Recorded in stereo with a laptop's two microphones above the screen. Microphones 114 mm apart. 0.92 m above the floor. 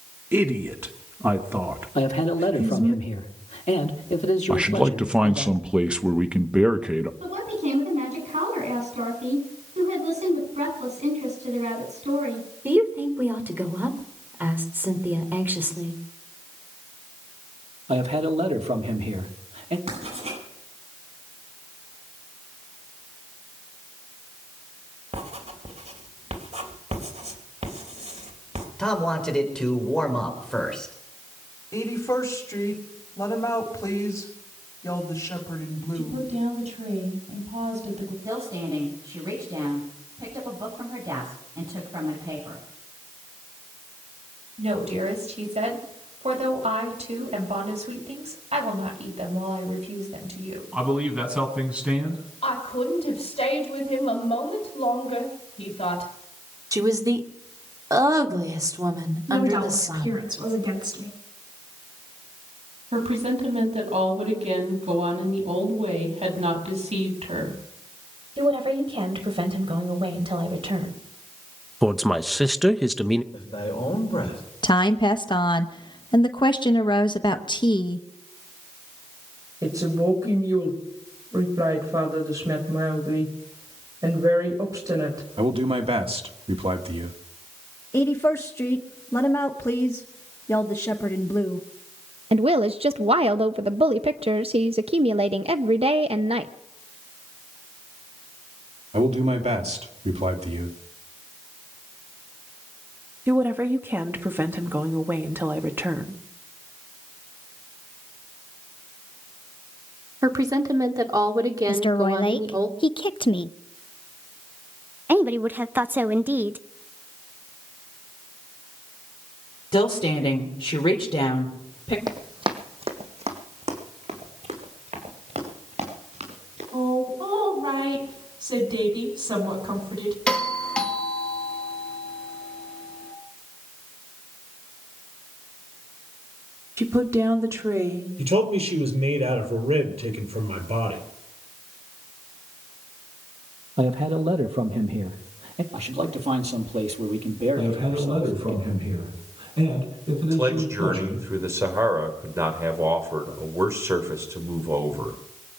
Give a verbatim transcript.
Idiot, I thought. I have had a letter from him here. And if it is your I should pleasure, like to find some place where we can barricade it. But what became of the magic collar? Asked Dorothy, who had listened with breathless interest to the rabbit's story. Do you think we ought to go up? Asked Cynthia anxiously. I have had a letter from him here. And... Tom wanted it to warm up first. eighty-first Street. Let him out, please, yelled the shepherd in blue. She put down the tray and paused at the... Still standing, she reached down, picked up a book from her desk, and took from it a paper. No, dearest, he said, for though I, too, am fond of sweet things, I will not eat them while I refuse them to you. I believe that's how things stand. I couldn't have stayed with him a moment longer, he thought. She was the ugliest woman no under the sun. No appearance was against me. Her presentiment that all would again go on in the old way had not deceived her. Do whatever you can to prevent him going away until I return. Towards my sister, his demeanor was thy own breath. Time passed on, and the question arose about tea. It's a balky mule, replied Father De Smet mildly, and very obstinate. I will do my best, replied Thea. eighty-first Street, let him out, please, yelled the shepherd in blue. And Will is just wild over the bully pictures he's accumulating every day and night. I will do my best, replied the youth. Do whatever you can to prevent him going away until I return. Her presentiment that all would again Mister go on in the old... He kicked me. Anybody would have thought so indeed. Still standing, she reached down, picked... Oh, all right, said Davy, somewhat comforted. She put down the tray. He told me she was made out of a rib taken from my body. I have had a letter from him here. I should like to find some place where we can bury it. I have had a letter from him here. And if it is sledge journey through the Sahara could not have offered a worse surface to move over.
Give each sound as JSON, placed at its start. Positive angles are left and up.
{"t": 0.3, "sound": "a man speaking", "side_deg": -20, "distance_m": 0.9}
{"t": 1.9, "sound": "a man speaking", "side_deg": 80, "distance_m": 1.7}
{"t": 4.5, "sound": "a man speaking", "side_deg": -10, "distance_m": 0.8}
{"t": 7.2, "sound": "a woman speaking", "side_deg": -85, "distance_m": 10.0}
{"t": 12.7, "sound": "a woman speaking", "side_deg": -15, "distance_m": 3.5}
{"t": 17.9, "sound": "a man speaking", "side_deg": -70, "distance_m": 2.0}
{"t": 19.9, "sound": "writing", "side_deg": -70, "distance_m": 10.0}
{"t": 25.1, "sound": "writing", "side_deg": -80, "distance_m": 3.0}
{"t": 28.8, "sound": "a man speaking", "side_deg": 5, "distance_m": 4.5}
{"t": 31.7, "sound": "a woman speaking", "side_deg": 25, "distance_m": 6.5}
{"t": 36.0, "sound": "a woman speaking", "side_deg": -85, "distance_m": 7.5}
{"t": 38.2, "sound": "a woman speaking", "side_deg": -40, "distance_m": 7.0}
{"t": 44.6, "sound": "a woman speaking", "side_deg": -75, "distance_m": 5.5}
{"t": 50.7, "sound": "a man speaking", "side_deg": -10, "distance_m": 6.5}
{"t": 52.4, "sound": "a woman speaking", "side_deg": 60, "distance_m": 4.0}
{"t": 56.7, "sound": "a woman speaking", "side_deg": -30, "distance_m": 2.0}
{"t": 59.3, "sound": "a woman speaking", "side_deg": -40, "distance_m": 8.0}
{"t": 62.9, "sound": "a woman speaking", "side_deg": -75, "distance_m": 6.5}
{"t": 68.4, "sound": "a woman speaking", "side_deg": -50, "distance_m": 4.0}
{"t": 71.8, "sound": "a man speaking", "side_deg": 0, "distance_m": 0.5}
{"t": 73.3, "sound": "a man speaking", "side_deg": 45, "distance_m": 4.0}
{"t": 74.6, "sound": "a woman speaking", "side_deg": 40, "distance_m": 1.0}
{"t": 79.6, "sound": "a woman speaking", "side_deg": -30, "distance_m": 4.5}
{"t": 85.4, "sound": "a man speaking", "side_deg": -55, "distance_m": 1.7}
{"t": 87.9, "sound": "a woman speaking", "side_deg": 25, "distance_m": 1.0}
{"t": 92.3, "sound": "a woman speaking", "side_deg": -60, "distance_m": 0.6}
{"t": 98.9, "sound": "a man speaking", "side_deg": -70, "distance_m": 2.5}
{"t": 103.3, "sound": "a woman speaking", "side_deg": -20, "distance_m": 1.8}
{"t": 110.2, "sound": "a woman speaking", "side_deg": -30, "distance_m": 1.9}
{"t": 111.7, "sound": "a woman speaking", "side_deg": 45, "distance_m": 0.5}
{"t": 115.1, "sound": "a woman speaking", "side_deg": -15, "distance_m": 0.6}
{"t": 119.7, "sound": "a woman speaking", "side_deg": 45, "distance_m": 3.0}
{"t": 122.1, "sound": "running footsteps", "side_deg": -35, "distance_m": 1.9}
{"t": 126.7, "sound": "a woman speaking", "side_deg": -40, "distance_m": 9.5}
{"t": 130.3, "sound": "a doorbell", "side_deg": 10, "distance_m": 2.5}
{"t": 136.8, "sound": "a woman speaking", "side_deg": -25, "distance_m": 2.5}
{"t": 138.2, "sound": "a man speaking", "side_deg": -70, "distance_m": 3.5}
{"t": 143.8, "sound": "a man speaking", "side_deg": -60, "distance_m": 1.1}
{"t": 145.7, "sound": "a man speaking", "side_deg": -70, "distance_m": 2.0}
{"t": 147.6, "sound": "a man speaking", "side_deg": -55, "distance_m": 9.5}
{"t": 150.3, "sound": "a man speaking", "side_deg": -25, "distance_m": 3.5}